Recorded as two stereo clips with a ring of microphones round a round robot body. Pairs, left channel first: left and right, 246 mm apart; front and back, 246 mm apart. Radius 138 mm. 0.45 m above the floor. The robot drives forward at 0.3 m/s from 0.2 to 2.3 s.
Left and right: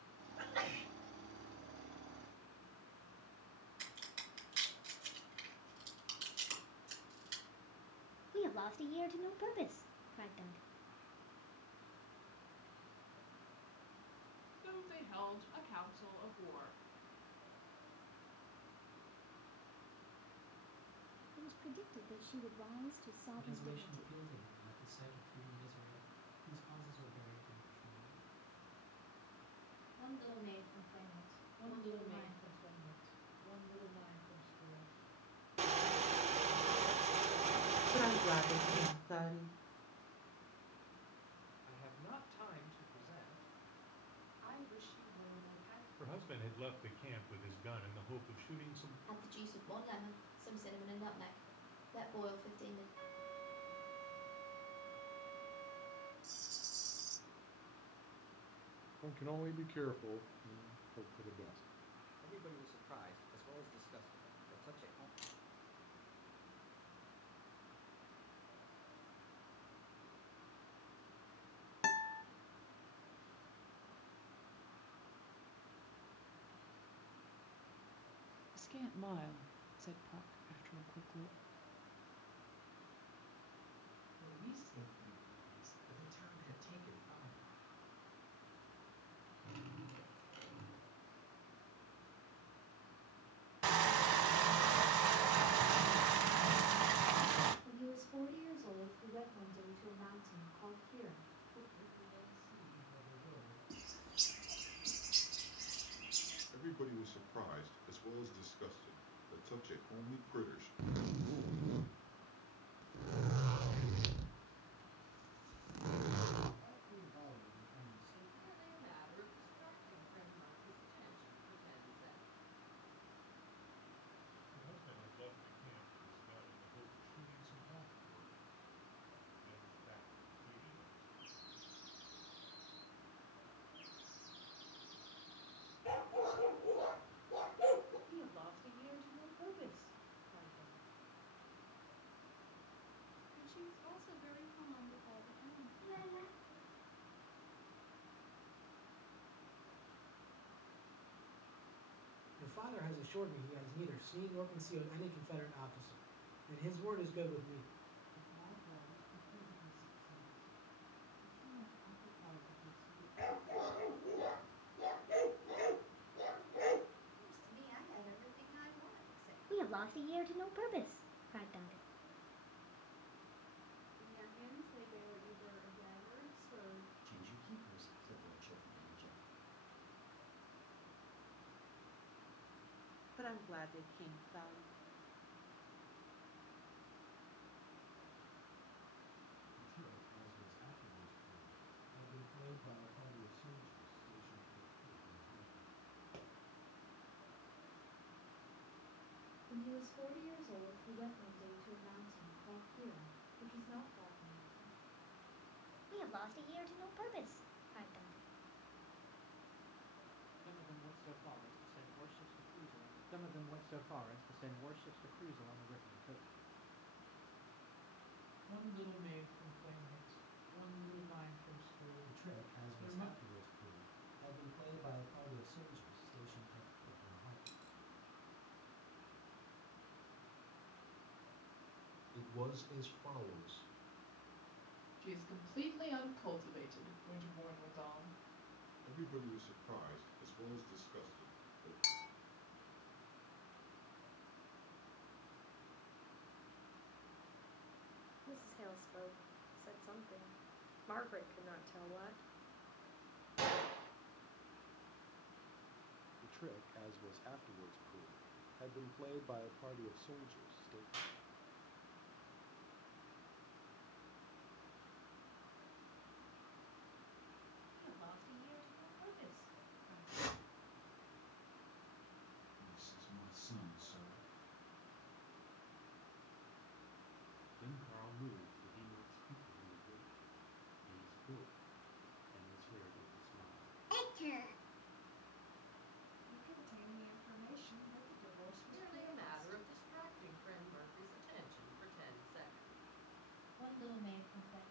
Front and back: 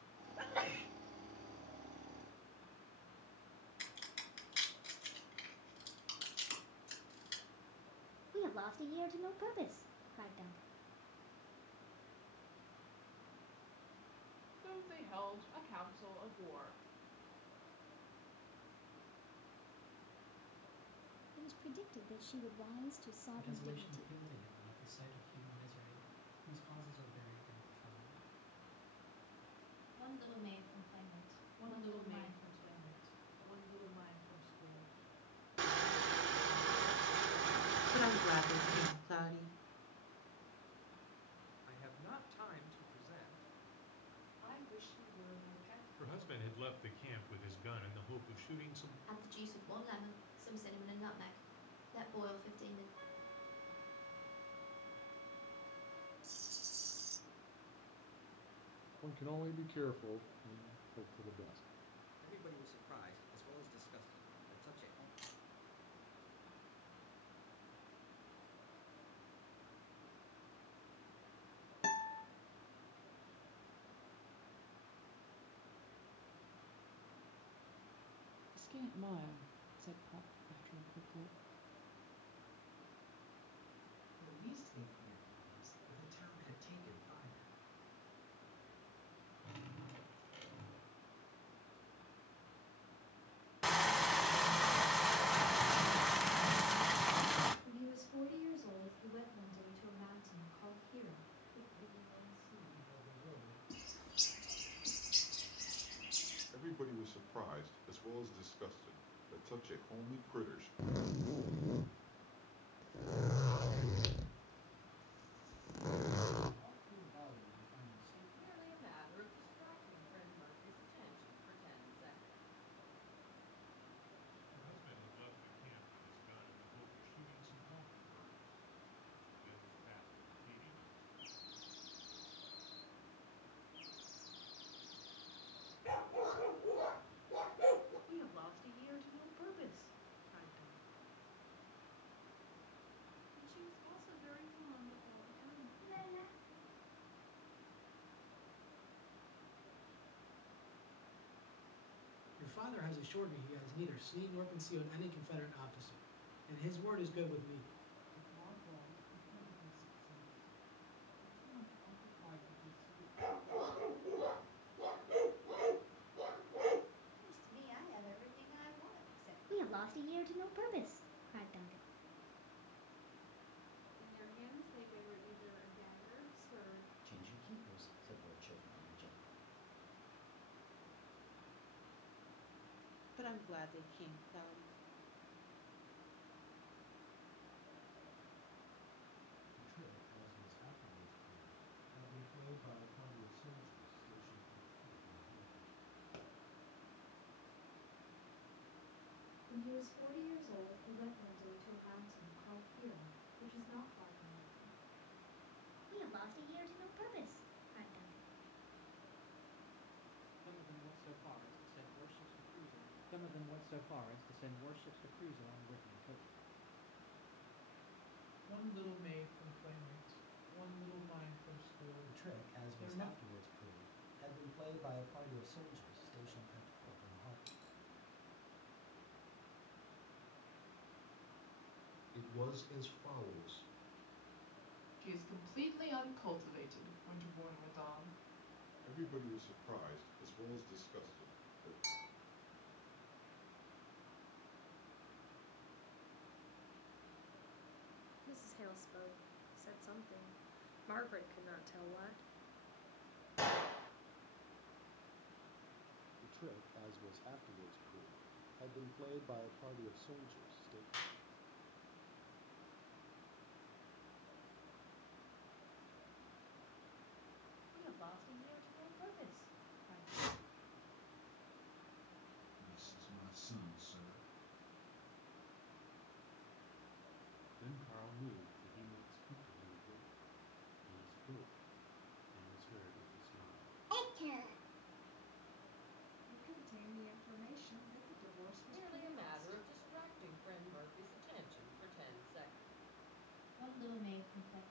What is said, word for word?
We have lost a year to no purpose, cried Doug. So they held a council of war. It was predicted that she would rise to sovereign dignity. Desolation appealed to him like the sight of human misery, whose causes are buried and profound. One little maid from Flamwort, one, one little maid from Flamwort, one little mine from Square. Sit down, Gladwin, Cloudy. I have not time to present. I wish you were my pet. Her husband had left the camp with his gun in the hope of shooting some... Add the juice of one lemon, some cinnamon and nutmeg. Let boil fifteen minutes. One can only be careful and hope for the best. Everybody was surprised as well as disgusted that such a home... A scant mile, said Puck after a quick look. At least eight feet across, the town had taken fire. When he was forty years old, he went one day to a mountain called Hira. Looking and seeing by the road. Everybody was surprised as well as disgusted that such a homely critters. All through the valley they find the same. It's merely a matter of distracting friend Murphy's attention for ten seconds. Her husband had left the camp with his gun in the hope of shooting some waffle birds. He then was back pleading with his wife. We have lost a year to no purpose, cried Doug. And she was also very fond of all the honey. La la. Your father has assured me he has neither seen nor concealed any Confederate officer, and his word is good with me. If our plans are perfectly succinct, we're too much occupied to pursue. Seems to me I have everything I want, except... We have lost a year to no purpose, cried Doug. In their hands they bear either a dagger, sword... Change your keepers, said Lord Chilton energetically. But I'm glad they came, Cloudy. The trick, as was afterwards proved, had been played by a party of soldiers stationed for a fort near Hartford. When he was forty years old, he went one day to a mountain called Hira, which was not far from Hartford. We have lost a year to no purpose, cried Doug. Some of them went so far as to send warships to cruise along the Some of them went so far as to send warships to cruise along the river and take. One little maid from Flamwort, one little mine from Square. The trick, as was afterwards proved, had been played by a party of soldiers stationed at the fort near Hartford. It was as follows. She is completely uncultivated, Winterbourne went on. Everybody was surprised as well as disgusted that... Missus Hale spoke, said something. Margaret could not tell what. The trick, as was afterwards proved, had been played by a party of soldiers stationed. We have lost a year to no purpose, cried Doug. This is my son, sir. Then Carl knew that he might speak to him again, and he spoke, and was heard with a smile. Victor! It contained the information that the divorce was merely a matter of distracting friend Murphy's attention for ten seconds. One little maid from Flint.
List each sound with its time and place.
0.4 s a sneeze: 95° right, 1.8 m; by 0.9 s 100° right, 1.8 m
3.8 s a crack: 45° right, 4.5 m
8.3 s a woman speaking: 120° left, 0.7 m
14.6 s a woman speaking: 95° left, 1.8 m
21.4 s a woman speaking: 15° right, 0.7 m
23.4 s a man speaking: 55° right, 4.5 m
30.0 s a woman speaking: 35° left, 3 m
31.6 s a woman speaking: 20° left, 2 m
35.6 s crushing: 150° right, 0.6 m
37.9 s a woman speaking: 10° left, 1.3 m
41.7 s a man speaking: 35° left, 1.2 m
44.4 s a woman speaking: 60° right, 4 m
46.0 s a man speaking: 10° right, 1.5 m
49.1 s a woman speaking: 25° left, 2.5 m
53.0 s a flute: 115° right, 0.9 m
56.2 s a rattle: 120° right, 0.6 m
59.0 s a man speaking: 15° left, 0.9 m
62.2 s a man speaking: 5° right, 1.3 m
65.2 s a camera shutter: 90° left, 1.7 m
71.8 s a guitar: 70° left, 0.7 m
78.5 s a woman speaking: 175° left, 0.9 m
84.2 s a woman speaking: 45° right, 4 m
89.4 s dripping: 95° right, 3.5 m
93.6 s crushing: 90° right, 0.8 m
97.7 s a woman speaking: 10° right, 3 m
101.7 s a man speaking: 110° right, 3 m
103.7 s a bird: 50° right, 4 m
106.5 s a man speaking: 95° left, 1.5 m
110.8 s a zipper: 75° right, 0.8 m
116.6 s a man speaking: 85° right, 4 m
118.3 s a woman speaking: 75° right, 2.5 m
124.5 s a man speaking: 15° left, 2 m
131.2 s a bird: 5° left, 1.6 m
135.8 s a dog barking: 50° left, 3.5 m
138.1 s a woman speaking: 20° right, 1.6 m
143.4 s a woman speaking: 135° left, 1.4 m
145.8 s a child speaking: 65° left, 3.5 m
152.4 s a man speaking: 10° right, 1.7 m
158.3 s a woman speaking: 100° right, 2.5 m
163.2 s a dog barking: 140° left, 1.7 m
167.2 s a woman speaking: 60° right, 3 m
169.5 s a woman speaking: 170° right, 1.0 m
174.0 s a woman speaking: 30° right, 1.7 m
177.1 s a man speaking: 70° right, 3 m
183.2 s a woman speaking: 20° left, 0.9 m
189.6 s a man speaking: 50° left, 4 m
196.1 s a pop: 30° right, 2.5 m
199.5 s a woman speaking: straight ahead, 1.7 m
205.9 s a woman speaking: straight behind, 1.7 m
210.4 s a man speaking: 40° left, 1.4 m
213.1 s a man speaking: 5° right, 0.8 m
218.5 s a woman speaking: 55° right, 2.5 m
222.1 s a man speaking: 90° right, 4 m
227.5 s a dropped coin: 95° right, 3.5 m
232.1 s a man speaking: 25° right, 2 m
235.0 s a woman speaking: 20° left, 2.5 m
238.9 s a man speaking: 45° right, 2.5 m
241.8 s a bell: 100° left, 0.7 m
248.3 s a woman speaking: 10° left, 0.9 m
253.4 s a gunshot: 80° right, 2 m
256.2 s a man speaking: 165° right, 0.7 m
260.9 s a clap: 25° right, 2.5 m
267.7 s a woman speaking: 75° right, 2.5 m
270.1 s a whoosh: 45° left, 3 m
272.6 s a man speaking: 65° left, 3 m
277.6 s a man speaking: 50° left, 0.9 m
283.9 s a child speaking: 120° left, 0.9 m
286.3 s a woman speaking: 105° right, 3.5 m
288.7 s a woman speaking: 115° right, 1.9 m
293.6 s a woman speaking: 15° left, 3 m